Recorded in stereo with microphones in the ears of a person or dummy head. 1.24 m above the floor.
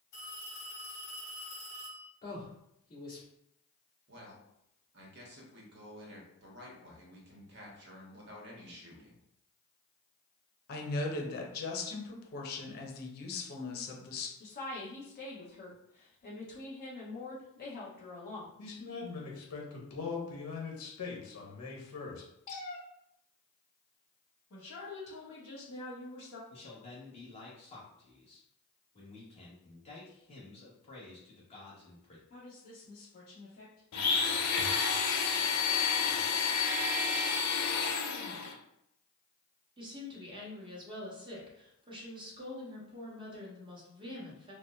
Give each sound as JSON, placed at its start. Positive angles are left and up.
{"t": 0.1, "sound": "a phone ringing", "side_deg": 55, "distance_m": 1.9}
{"t": 2.2, "sound": "a man speaking", "side_deg": 45, "distance_m": 1.6}
{"t": 4.1, "sound": "a man speaking", "side_deg": -60, "distance_m": 1.1}
{"t": 10.7, "sound": "a woman speaking", "side_deg": 45, "distance_m": 0.8}
{"t": 14.4, "sound": "a woman speaking", "side_deg": 50, "distance_m": 1.0}
{"t": 18.6, "sound": "a man speaking", "side_deg": 80, "distance_m": 1.1}
{"t": 22.5, "sound": "a cat meowing", "side_deg": 35, "distance_m": 0.6}
{"t": 24.5, "sound": "a woman speaking", "side_deg": 65, "distance_m": 1.7}
{"t": 26.5, "sound": "a man speaking", "side_deg": 35, "distance_m": 1.2}
{"t": 32.3, "sound": "a woman speaking", "side_deg": 45, "distance_m": 1.2}
{"t": 33.9, "sound": "a blender", "side_deg": 80, "distance_m": 0.6}
{"t": 39.8, "sound": "a woman speaking", "side_deg": -30, "distance_m": 1.2}